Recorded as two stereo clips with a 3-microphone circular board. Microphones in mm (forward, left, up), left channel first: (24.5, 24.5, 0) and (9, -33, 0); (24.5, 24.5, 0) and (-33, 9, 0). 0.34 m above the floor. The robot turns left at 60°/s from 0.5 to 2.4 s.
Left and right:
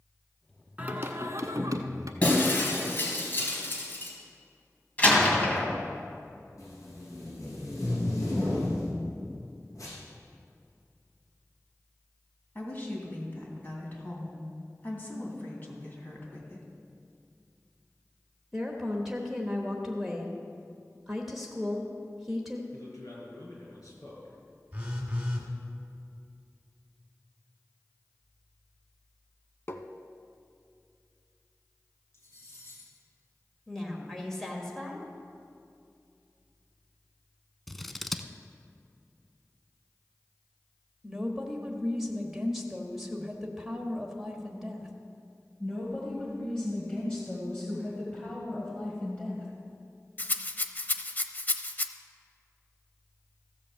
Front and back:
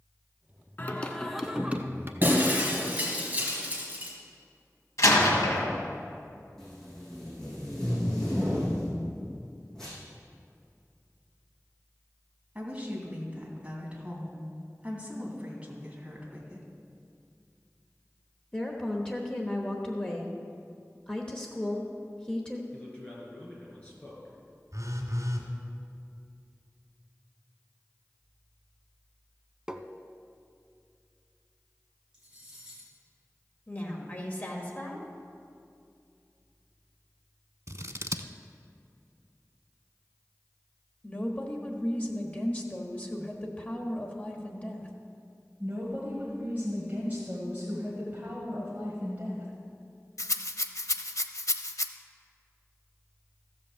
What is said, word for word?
I wish you'd leave that gun at home. I'm so afraid you'll get hurt with it. Thereupon Turkey and I walked away. I to school, he to... He looked around the room and no one spoke. Now, are you satisfied? Nobody would reason against those who had the power of life and death. Nobody would reason against those who had the power of life and death.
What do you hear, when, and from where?
0.8 s singing: 40° right, 0.8 m; by 2.1 s 120° right, 0.8 m
2.2 s breaking glass: 140° left, 3.5 m; by 4.1 s 130° left, 3.5 m
5.0 s a door slam: 10° left, 2 m
6.6 s tape being pulled: 100° left, 4.5 m
12.6 s a woman speaking: 125° left, 2.5 m
18.5 s a woman speaking: 30° right, 1.1 m
22.7 s a man speaking: 85° left, 5 m
24.7 s a phone buzzing: 175° right, 2 m
29.7 s tapping: 115° left, 0.6 m
32.1 s cutlery clinking: 115° left, 3.5 m
33.7 s a woman speaking: straight ahead, 1.6 m
37.7 s scissors: 160° left, 0.5 m
41.0 s a woman speaking: 25° right, 1.2 m
45.6 s a woman speaking: 140° left, 1.7 m
50.2 s a rattle: 20° left, 0.5 m